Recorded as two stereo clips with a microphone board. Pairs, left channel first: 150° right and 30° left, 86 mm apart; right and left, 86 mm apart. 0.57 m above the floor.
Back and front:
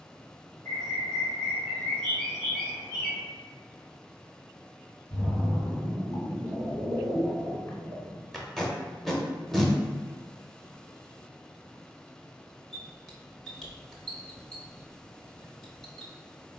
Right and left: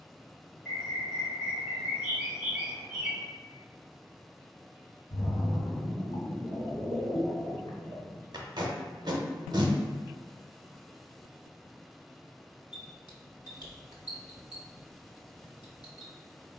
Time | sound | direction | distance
0.7 | a bird | 145° left | 1.4 m
5.1 | a splash | 100° right | 1.2 m
8.3 | tape being pulled | 125° left | 0.7 m
12.7 | a squeak | 65° right | 1.0 m